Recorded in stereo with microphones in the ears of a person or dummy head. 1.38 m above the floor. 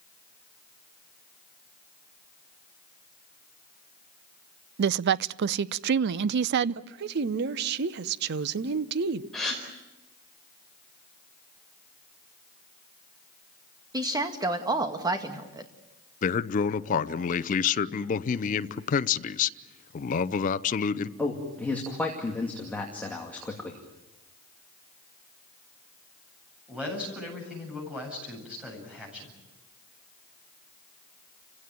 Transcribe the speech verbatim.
This vexed Pussy extremely, and he said, "A pretty nurse she has chosen indeed." He shan't go at all if I can help it. There had grown upon him lately certain bohemian propensities, a love of absolute in- Oh, he is quite convinced of that, said Alex quickly. Let us put everything into a glass tube to study the hatchet.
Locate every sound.
4.8 s a woman speaking: 65° right (ahead or behind), 0.5 m
6.8 s a woman speaking: 60° right (ahead or behind), 0.9 m
9.3 s a gasp: centre (ahead or behind), 4.5 m
13.9 s a woman speaking: 25° right (ahead or behind), 2.0 m
16.2 s a man speaking: 45° left (ahead or behind), 0.7 m
21.2 s a man speaking: 5° left (ahead or behind), 2.5 m
26.7 s a man speaking: 10° right (ahead or behind), 8.5 m